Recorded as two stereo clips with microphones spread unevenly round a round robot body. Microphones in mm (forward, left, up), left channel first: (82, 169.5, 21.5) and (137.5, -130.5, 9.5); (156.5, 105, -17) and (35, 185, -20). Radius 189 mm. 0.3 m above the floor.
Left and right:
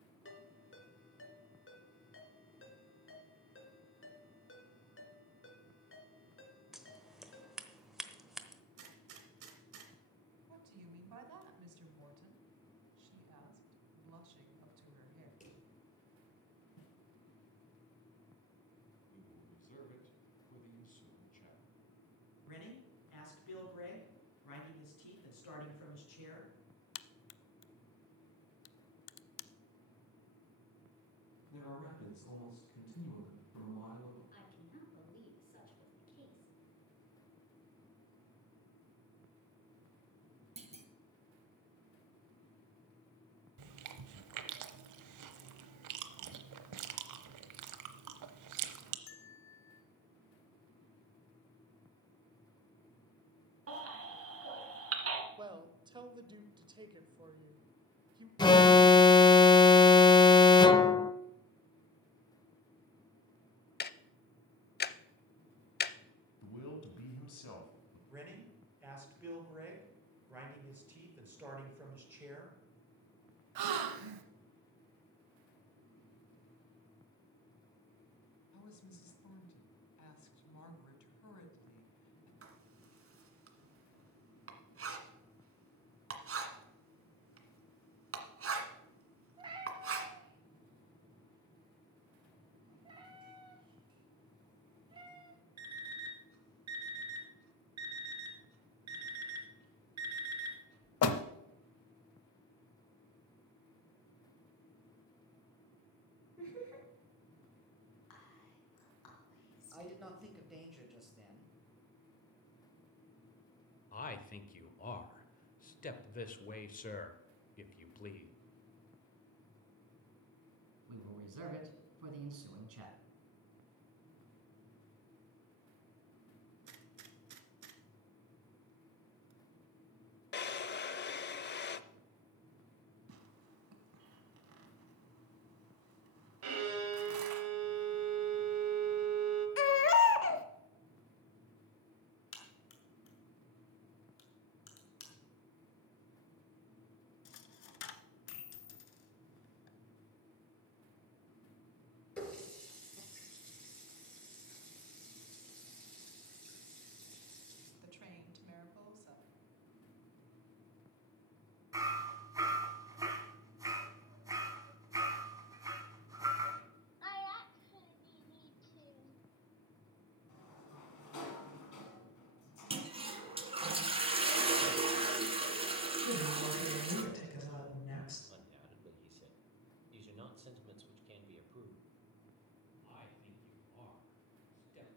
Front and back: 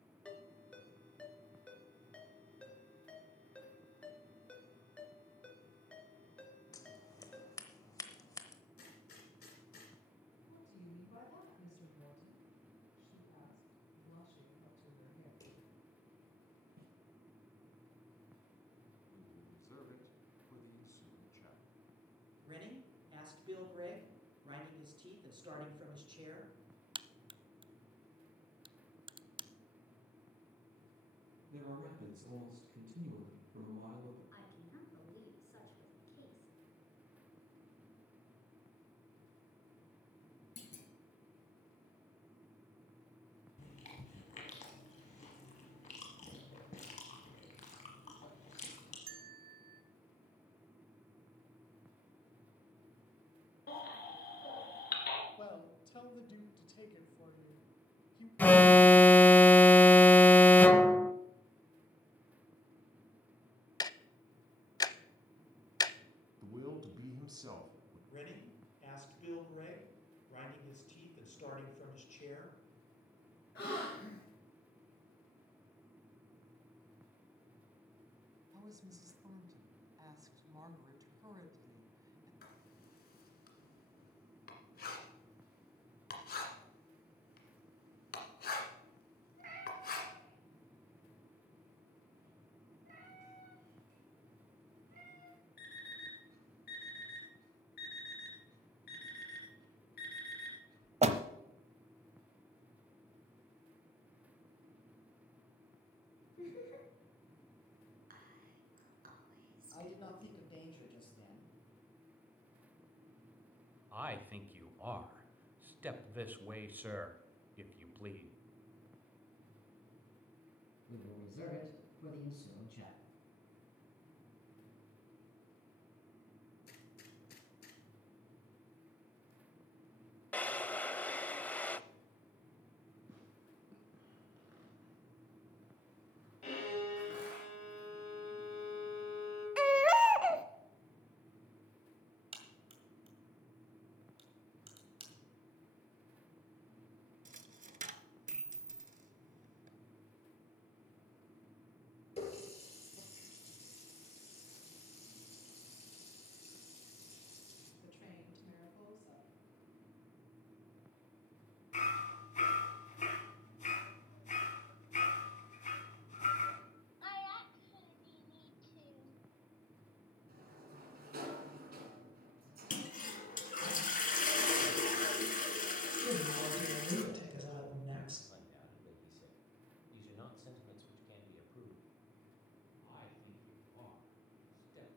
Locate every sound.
0.2 s a ringtone: 50° left, 2.5 m
6.7 s scissors: 5° left, 1.0 m
8.8 s a gunshot: 75° right, 2.5 m
10.4 s a woman speaking: 95° right, 2.0 m
15.4 s a drawer: 35° left, 4 m
16.8 s footsteps: 140° left, 1.5 m
19.1 s a man speaking: 35° left, 3 m
22.4 s a man speaking: 90° left, 5 m
26.9 s a crack: 85° left, 0.5 m
31.5 s a man speaking: 130° left, 2.5 m
34.3 s a woman speaking: 40° left, 4.5 m
40.6 s a clunk: 15° right, 1.9 m
43.6 s chewing: 90° right, 0.9 m
49.1 s a bell: 150° left, 0.7 m
53.7 s a baby crying: 35° right, 2 m
55.4 s a man speaking: 20° right, 1.2 m
58.4 s an alarm: 35° left, 0.6 m
63.8 s ticking: 35° left, 0.6 m
66.4 s a man speaking: 85° left, 1.9 m
68.1 s a man speaking: 5° left, 6 m
73.5 s a gasp: 95° right, 1.1 m
78.5 s a woman speaking: 85° left, 2 m
82.4 s writing: 35° right, 1.9 m
89.4 s a cat meowing: 155° right, 0.6 m
95.6 s an alarm clock: 45° right, 3.5 m
101.0 s a door slam: 125° left, 0.8 m
106.4 s laughter: straight ahead, 4 m
108.1 s whispering: 135° left, 4 m
109.7 s a man speaking: 10° left, 2 m
113.9 s a man speaking: 90° left, 0.9 m
120.9 s a man speaking: 70° right, 3 m
126.7 s a gunshot: 50° right, 1.2 m
130.3 s a drawer: 45° left, 0.6 m
133.1 s tearing paper: 130° right, 0.8 m
136.4 s a violin: 70° right, 2 m
139.6 s a baby crying: 65° left, 0.9 m
142.3 s a crack: 130° left, 1.8 m
147.2 s a dropped coin: 105° left, 0.8 m
152.2 s a running tap: 15° left, 4 m
157.8 s a woman speaking: 75° right, 2 m
161.7 s hammering: straight ahead, 1.7 m
167.0 s a child speaking: 20° left, 0.8 m
170.3 s a sliding door: 145° left, 1.5 m
172.7 s a toilet flushing: 5° right, 2.0 m
176.0 s a woman speaking: 90° left, 7 m
178.3 s a man speaking: 50° right, 1.3 m
182.8 s a man speaking: 30° left, 5.5 m